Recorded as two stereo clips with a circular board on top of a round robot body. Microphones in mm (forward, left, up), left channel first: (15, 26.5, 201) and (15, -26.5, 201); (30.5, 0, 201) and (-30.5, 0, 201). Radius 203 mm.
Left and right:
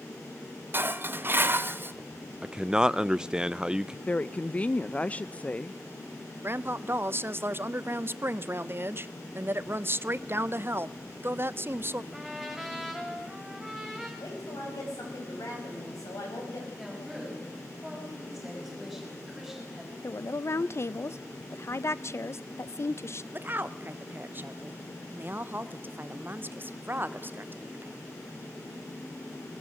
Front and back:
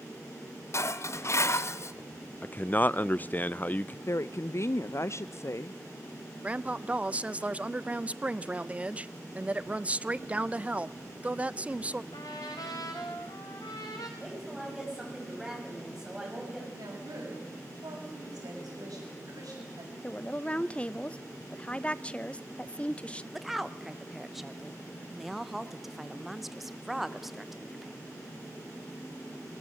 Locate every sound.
0.7 s dishes clattering: 40° right, 0.7 m
2.4 s a man speaking: 25° right, 0.5 m
4.1 s a woman speaking: 30° left, 0.5 m
6.4 s a woman speaking: 120° right, 0.7 m
12.1 s a trumpet: 5° right, 0.5 m
14.2 s a woman speaking: 100° left, 7 m
16.7 s a woman speaking: straight behind, 6.5 m
20.0 s a woman speaking: 70° left, 0.7 m
23.3 s a woman speaking: 95° right, 1.1 m